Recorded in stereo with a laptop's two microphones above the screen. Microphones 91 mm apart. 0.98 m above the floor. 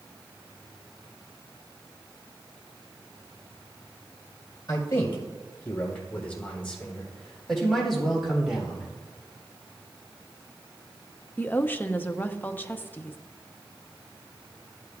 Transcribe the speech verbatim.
I think, he wrote with his mind's finger, that you might as well come down. The ocean is a rough Alcestis.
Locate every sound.
4.7 s a man speaking: 30° left (ahead or behind), 5 m; by 8.9 s 10° right (ahead or behind), 6.5 m
11.4 s a woman speaking: 20° left (ahead or behind), 0.9 m